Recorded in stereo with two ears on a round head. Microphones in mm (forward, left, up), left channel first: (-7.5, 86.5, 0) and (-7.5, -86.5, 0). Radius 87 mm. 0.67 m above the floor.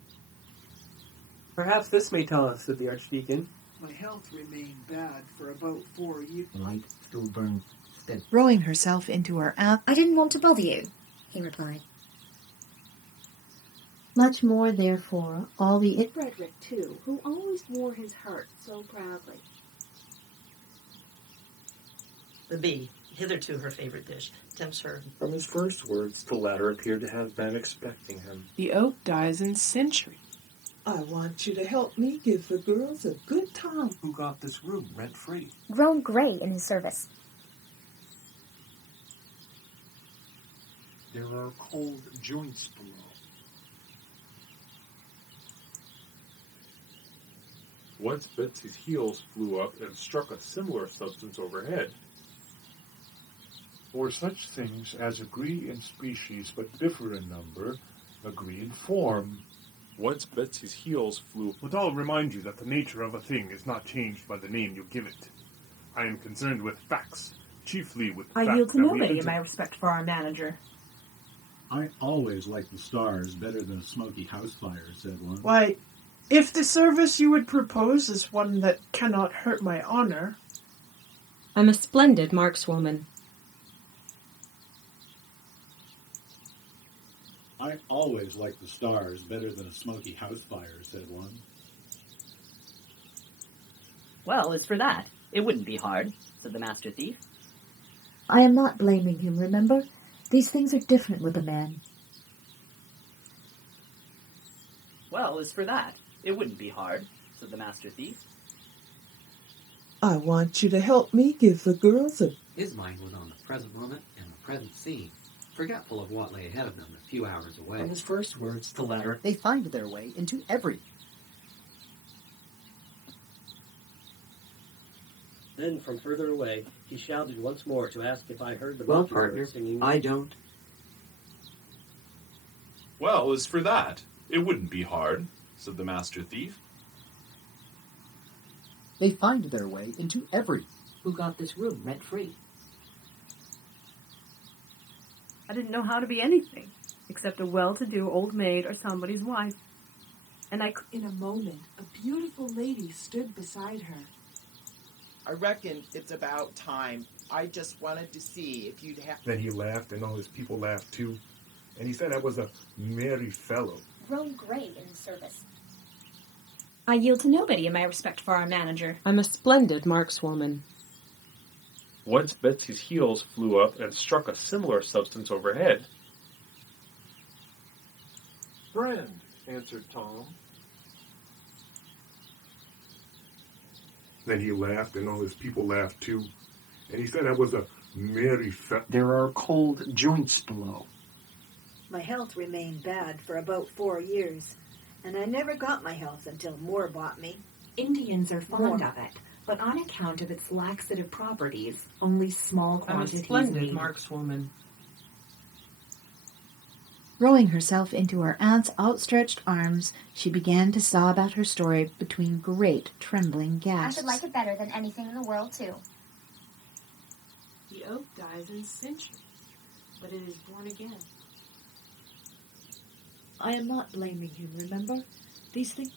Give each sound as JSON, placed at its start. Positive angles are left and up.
{"t": 1.6, "sound": "a man speaking", "side_deg": 15, "distance_m": 1.4}
{"t": 3.8, "sound": "a woman speaking", "side_deg": 45, "distance_m": 1.5}
{"t": 6.5, "sound": "a man speaking", "side_deg": 55, "distance_m": 2.5}
{"t": 8.3, "sound": "a woman speaking", "side_deg": -40, "distance_m": 0.6}
{"t": 9.9, "sound": "a woman speaking", "side_deg": 45, "distance_m": 0.9}
{"t": 14.2, "sound": "a woman speaking", "side_deg": 20, "distance_m": 0.9}
{"t": 16.1, "sound": "a woman speaking", "side_deg": 30, "distance_m": 1.6}
{"t": 22.5, "sound": "a man speaking", "side_deg": -65, "distance_m": 1.7}
{"t": 25.2, "sound": "a man speaking", "side_deg": 15, "distance_m": 1.7}
{"t": 28.6, "sound": "a woman speaking", "side_deg": -35, "distance_m": 0.9}
{"t": 30.9, "sound": "a woman speaking", "side_deg": -45, "distance_m": 1.2}
{"t": 34.0, "sound": "a woman speaking", "side_deg": 15, "distance_m": 2.0}
{"t": 35.7, "sound": "a woman speaking", "side_deg": 15, "distance_m": 0.5}
{"t": 41.1, "sound": "a man speaking", "side_deg": 45, "distance_m": 1.5}
{"t": 48.0, "sound": "a man speaking", "side_deg": 5, "distance_m": 1.2}
{"t": 53.9, "sound": "a man speaking", "side_deg": 25, "distance_m": 1.7}
{"t": 60.0, "sound": "a man speaking", "side_deg": -25, "distance_m": 0.5}
{"t": 61.6, "sound": "a man speaking", "side_deg": 15, "distance_m": 0.6}
{"t": 68.3, "sound": "a woman speaking", "side_deg": 15, "distance_m": 1.0}
{"t": 71.7, "sound": "a man speaking", "side_deg": 70, "distance_m": 3.0}
{"t": 75.4, "sound": "a woman speaking", "side_deg": -15, "distance_m": 1.1}
{"t": 81.6, "sound": "a woman speaking", "side_deg": -25, "distance_m": 0.7}
{"t": 87.6, "sound": "a man speaking", "side_deg": 40, "distance_m": 1.5}
{"t": 94.3, "sound": "a man speaking", "side_deg": 10, "distance_m": 0.9}
{"t": 98.3, "sound": "a woman speaking", "side_deg": 15, "distance_m": 0.8}
{"t": 105.1, "sound": "a man speaking", "side_deg": -10, "distance_m": 1.2}
{"t": 110.0, "sound": "a woman speaking", "side_deg": -15, "distance_m": 0.6}
{"t": 112.6, "sound": "a man speaking", "side_deg": 50, "distance_m": 1.5}
{"t": 117.8, "sound": "a man speaking", "side_deg": 65, "distance_m": 2.5}
{"t": 119.2, "sound": "a man speaking", "side_deg": -20, "distance_m": 0.7}
{"t": 125.6, "sound": "a man speaking", "side_deg": 30, "distance_m": 1.4}
{"t": 128.9, "sound": "a woman speaking", "side_deg": 35, "distance_m": 2.0}
{"t": 133.0, "sound": "a man speaking", "side_deg": 0, "distance_m": 2.0}
{"t": 139.0, "sound": "a man speaking", "side_deg": 25, "distance_m": 0.8}
{"t": 141.0, "sound": "a woman speaking", "side_deg": -10, "distance_m": 1.6}
{"t": 145.5, "sound": "a woman speaking", "side_deg": 10, "distance_m": 0.9}
{"t": 150.9, "sound": "a woman speaking", "side_deg": 30, "distance_m": 2.0}
{"t": 155.3, "sound": "a woman speaking", "side_deg": -40, "distance_m": 1.0}
{"t": 159.2, "sound": "a man speaking", "side_deg": -15, "distance_m": 1.4}
{"t": 164.0, "sound": "a woman speaking", "side_deg": -30, "distance_m": 1.8}
{"t": 166.9, "sound": "a woman speaking", "side_deg": -35, "distance_m": 1.1}
{"t": 169.1, "sound": "a woman speaking", "side_deg": 20, "distance_m": 0.6}
{"t": 172.1, "sound": "a man speaking", "side_deg": 5, "distance_m": 0.9}
{"t": 178.7, "sound": "a man speaking", "side_deg": 15, "distance_m": 1.5}
{"t": 184.3, "sound": "a man speaking", "side_deg": -5, "distance_m": 2.0}
{"t": 188.9, "sound": "a man speaking", "side_deg": -5, "distance_m": 1.2}
{"t": 191.9, "sound": "a woman speaking", "side_deg": 5, "distance_m": 1.9}
{"t": 197.8, "sound": "a woman speaking", "side_deg": 50, "distance_m": 2.0}
{"t": 202.9, "sound": "a woman speaking", "side_deg": 5, "distance_m": 2.5}
{"t": 207.2, "sound": "a woman speaking", "side_deg": -25, "distance_m": 0.6}
{"t": 213.8, "sound": "a woman speaking", "side_deg": 20, "distance_m": 2.5}
{"t": 217.7, "sound": "a woman speaking", "side_deg": 65, "distance_m": 2.5}
{"t": 223.4, "sound": "a woman speaking", "side_deg": 40, "distance_m": 1.2}